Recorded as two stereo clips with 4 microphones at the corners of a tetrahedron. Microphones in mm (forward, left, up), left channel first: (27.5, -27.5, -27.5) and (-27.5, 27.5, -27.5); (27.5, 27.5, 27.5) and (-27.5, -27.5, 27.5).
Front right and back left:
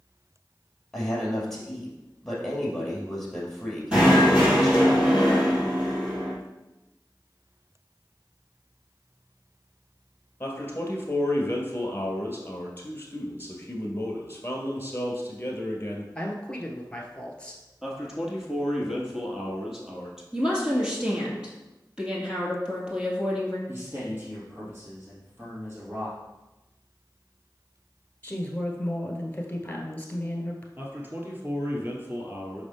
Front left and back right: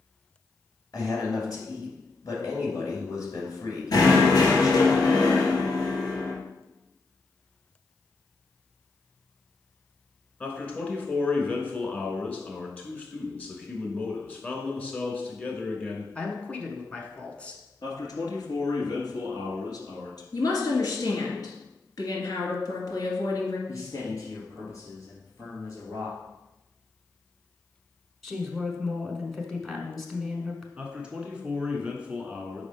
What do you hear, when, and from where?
0.9 s a man speaking: 45° left, 2 m
3.9 s knocking: 60° left, 2 m
10.4 s a man speaking: 10° right, 1.5 m
16.1 s a man speaking: 5° left, 1.1 m
17.8 s a man speaking: 55° left, 1.8 m
20.3 s a woman speaking: 60° left, 2 m
23.7 s a man speaking: 80° left, 2.5 m
28.2 s a woman speaking: 45° right, 1.1 m
30.8 s a man speaking: 165° left, 1.2 m